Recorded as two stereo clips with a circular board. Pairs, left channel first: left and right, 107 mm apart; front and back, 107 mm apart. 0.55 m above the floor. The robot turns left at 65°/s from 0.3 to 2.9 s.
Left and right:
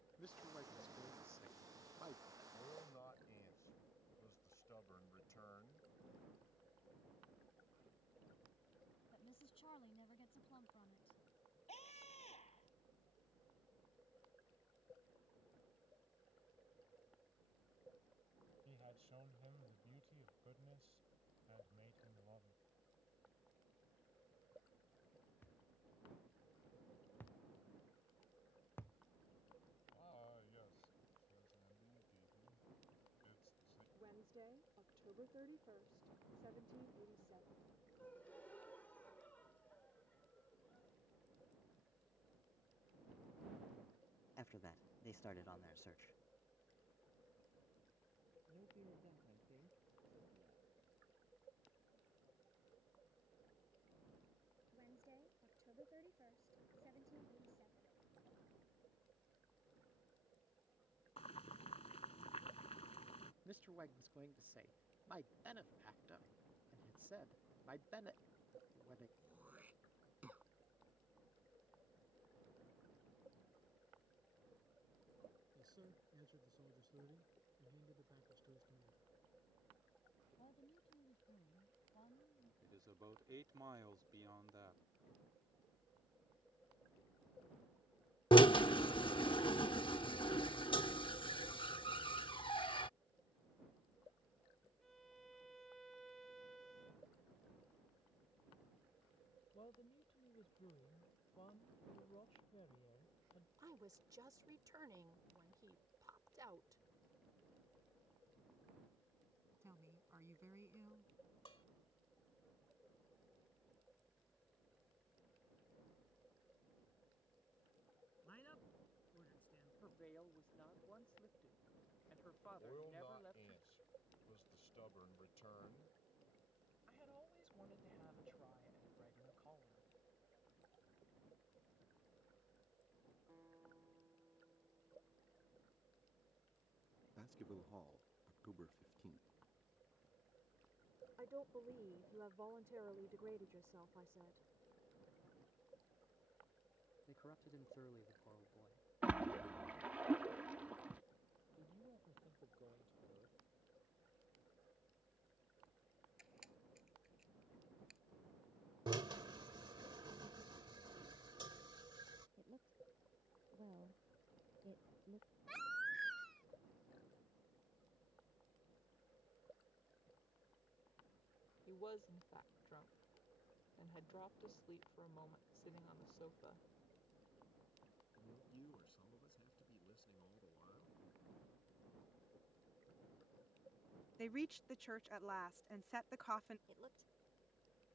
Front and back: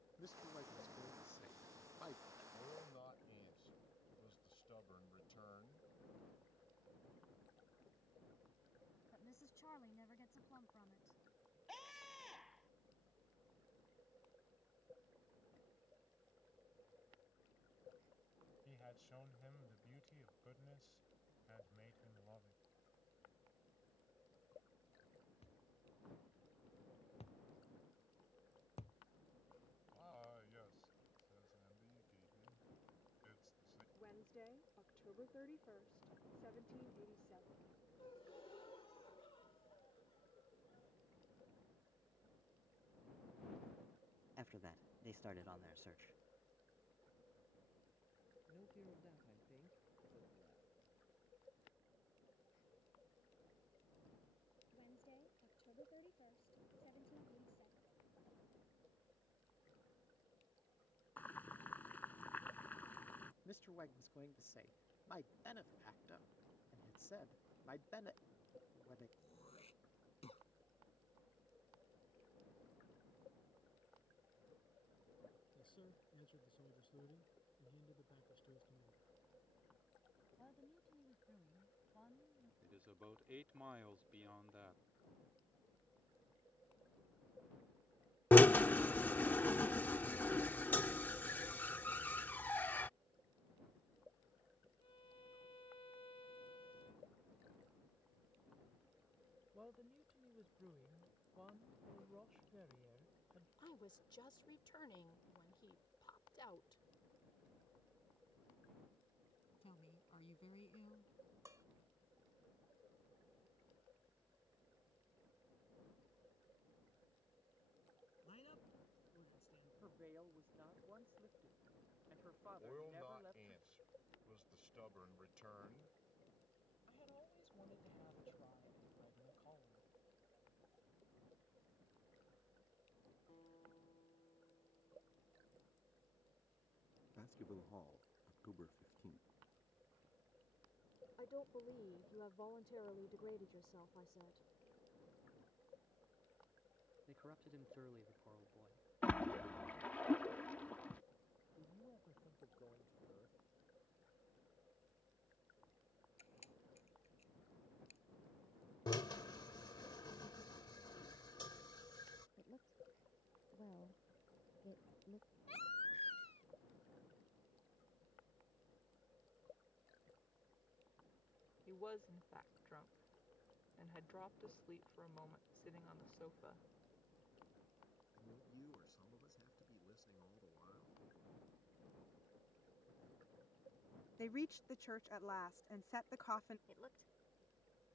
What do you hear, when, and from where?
0.2 s a man speaking: 20° left; by 2.4 s 120° right
2.5 s a man speaking: 55° left; by 5.9 s 30° left
9.1 s a woman speaking: 60° left
11.7 s a scream: 95° left
18.6 s a man speaking: 90° right
25.4 s a thud: 20° left
29.9 s a man speaking: 95° left
34.0 s a woman speaking: 75° right
38.0 s a gasp: 20° left
44.4 s a man speaking: 135° left
48.5 s a man speaking: 80° right
54.7 s a woman speaking: 30° right
61.2 s boiling: 75° left
63.5 s a man speaking: 40° right
69.2 s throat clearing: 15° right
75.5 s a man speaking: 40° right
80.4 s a woman speaking: 85° left
82.6 s a man speaking: 110° right
88.3 s a drill: 70° left
94.8 s a violin: 5° left
99.5 s a woman speaking: 95° left
103.6 s a woman speaking: 40° right
109.6 s a woman speaking: 25° right
111.5 s dishes clattering: 120° left
118.2 s a man speaking: 15° left
119.8 s a woman speaking: 150° left
122.6 s a man speaking: 100° left
126.9 s a woman speaking: 10° right
133.3 s a guitar: 20° right
137.2 s a man speaking: straight ahead
141.2 s a woman speaking: 30° right
147.1 s a man speaking: 115° left
149.0 s a splash: 45° right
151.6 s a man speaking: 65° right
156.2 s a camera shutter: 5° right
158.9 s a drill: 45° right
162.4 s a woman speaking: 50° right
165.5 s a baby crying: straight ahead
171.7 s a woman speaking: 75° left
178.2 s a man speaking: 55° left
184.2 s a woman speaking: straight ahead
186.7 s a woman speaking: 75° right